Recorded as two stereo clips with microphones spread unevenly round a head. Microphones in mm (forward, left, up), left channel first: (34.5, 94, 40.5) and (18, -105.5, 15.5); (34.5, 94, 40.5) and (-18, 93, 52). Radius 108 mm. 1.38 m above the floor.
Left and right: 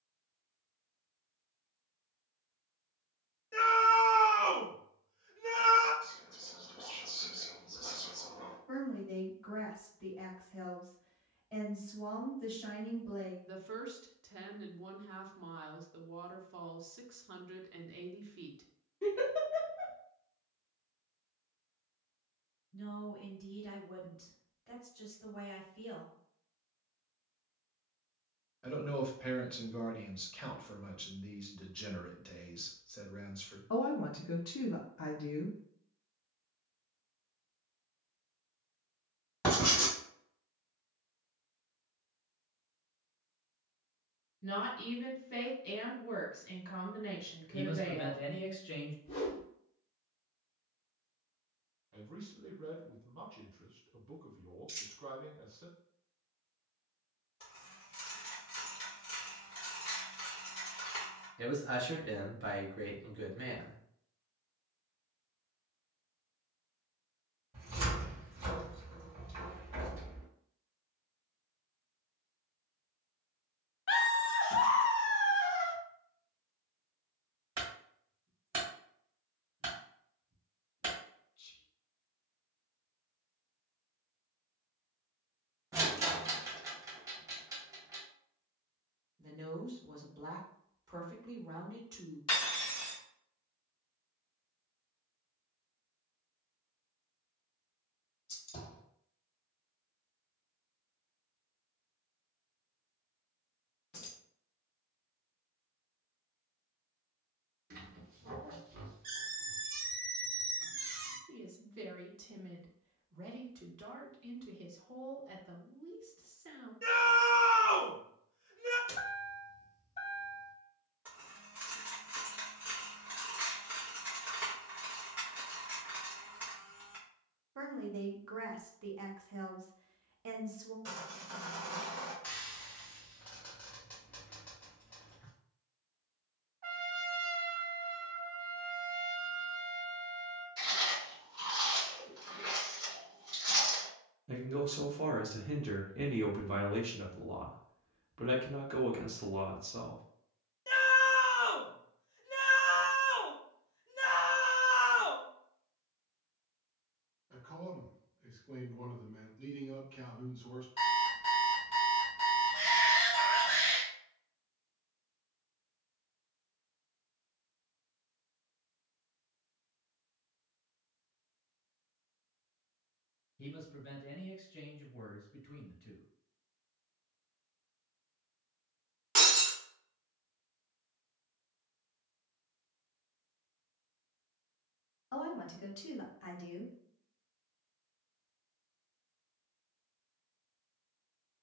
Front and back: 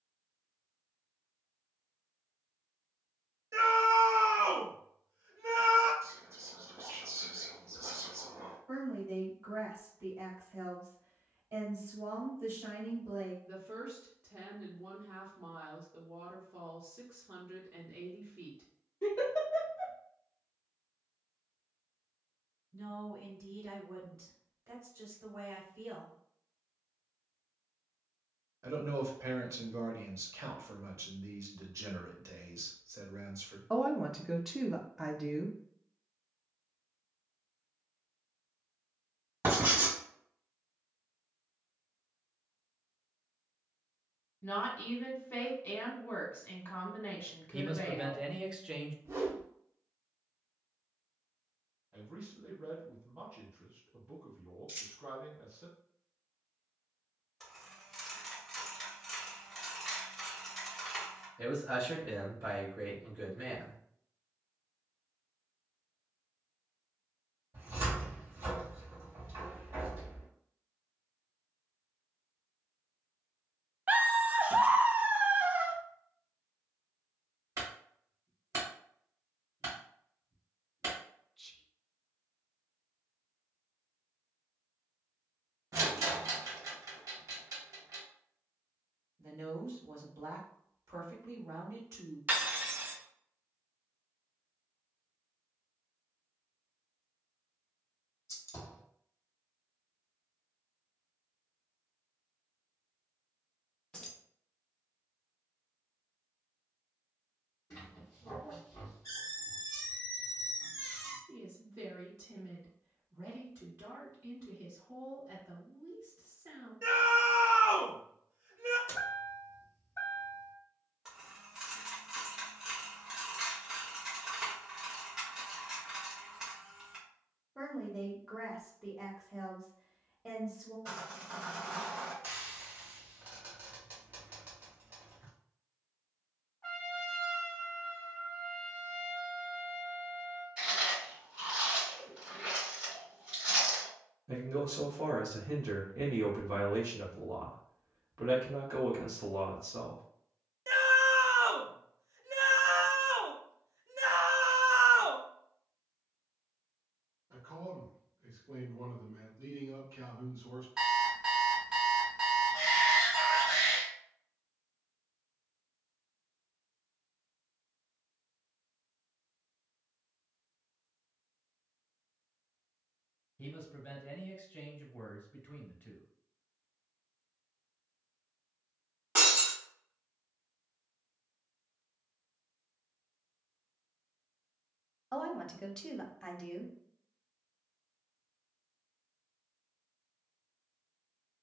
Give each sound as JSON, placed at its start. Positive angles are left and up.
{"t": 3.5, "sound": "a scream", "azimuth_deg": 165, "distance_m": 1.5}
{"t": 6.0, "sound": "whispering", "azimuth_deg": 155, "distance_m": 1.8}
{"t": 8.7, "sound": "a woman speaking", "azimuth_deg": 175, "distance_m": 1.6}
{"t": 13.4, "sound": "a woman speaking", "azimuth_deg": -115, "distance_m": 0.6}
{"t": 19.0, "sound": "a giggle", "azimuth_deg": 20, "distance_m": 0.9}
{"t": 22.7, "sound": "a woman speaking", "azimuth_deg": 175, "distance_m": 1.5}
{"t": 28.6, "sound": "a man speaking", "azimuth_deg": 175, "distance_m": 0.7}
{"t": 33.7, "sound": "a woman speaking", "azimuth_deg": 95, "distance_m": 0.5}
{"t": 39.4, "sound": "writing", "azimuth_deg": 165, "distance_m": 1.9}
{"t": 44.4, "sound": "a woman speaking", "azimuth_deg": 45, "distance_m": 1.1}
{"t": 47.5, "sound": "a man speaking", "azimuth_deg": 115, "distance_m": 0.6}
{"t": 49.0, "sound": "a whoosh", "azimuth_deg": 150, "distance_m": 0.7}
{"t": 51.9, "sound": "a man speaking", "azimuth_deg": -115, "distance_m": 1.0}
{"t": 54.7, "sound": "a dropped coin", "azimuth_deg": -145, "distance_m": 1.9}
{"t": 57.4, "sound": "a dropped coin", "azimuth_deg": 105, "distance_m": 1.1}
{"t": 61.4, "sound": "a man speaking", "azimuth_deg": -135, "distance_m": 1.0}
{"t": 67.5, "sound": "a cupboard door", "azimuth_deg": -155, "distance_m": 1.6}
{"t": 73.9, "sound": "laughter", "azimuth_deg": 120, "distance_m": 0.6}
{"t": 77.6, "sound": "a clunk", "azimuth_deg": -160, "distance_m": 1.6}
{"t": 81.4, "sound": "whispering", "azimuth_deg": 90, "distance_m": 0.5}
{"t": 85.7, "sound": "a rattle", "azimuth_deg": -165, "distance_m": 0.5}
{"t": 89.2, "sound": "a woman speaking", "azimuth_deg": -165, "distance_m": 1.0}
{"t": 92.3, "sound": "cutlery clinking", "azimuth_deg": 145, "distance_m": 0.8}
{"t": 98.3, "sound": "a gunshot", "azimuth_deg": 25, "distance_m": 0.8}
{"t": 103.9, "sound": "keys jangling", "azimuth_deg": 80, "distance_m": 0.6}
{"t": 107.7, "sound": "a squeak", "azimuth_deg": -50, "distance_m": 0.8}
{"t": 111.3, "sound": "a woman speaking", "azimuth_deg": -130, "distance_m": 1.2}
{"t": 116.8, "sound": "a scream", "azimuth_deg": -155, "distance_m": 1.4}
{"t": 118.9, "sound": "a chime", "azimuth_deg": 25, "distance_m": 0.7}
{"t": 121.0, "sound": "a dropped coin", "azimuth_deg": 180, "distance_m": 0.7}
{"t": 127.5, "sound": "a woman speaking", "azimuth_deg": -95, "distance_m": 0.7}
{"t": 130.8, "sound": "sawing", "azimuth_deg": -115, "distance_m": 0.9}
{"t": 132.2, "sound": "frying", "azimuth_deg": 165, "distance_m": 0.7}
{"t": 136.6, "sound": "a trumpet", "azimuth_deg": -55, "distance_m": 0.6}
{"t": 140.6, "sound": "chewing", "azimuth_deg": -160, "distance_m": 1.2}
{"t": 144.3, "sound": "a man speaking", "azimuth_deg": -155, "distance_m": 0.7}
{"t": 150.7, "sound": "a scream", "azimuth_deg": 160, "distance_m": 0.6}
{"t": 157.3, "sound": "a man speaking", "azimuth_deg": -175, "distance_m": 1.1}
{"t": 160.8, "sound": "an alarm clock", "azimuth_deg": 125, "distance_m": 0.7}
{"t": 162.5, "sound": "a shout", "azimuth_deg": 5, "distance_m": 0.6}
{"t": 173.4, "sound": "a man speaking", "azimuth_deg": 45, "distance_m": 1.1}
{"t": 179.2, "sound": "breaking glass", "azimuth_deg": -140, "distance_m": 1.1}
{"t": 185.1, "sound": "a woman speaking", "azimuth_deg": 75, "distance_m": 0.8}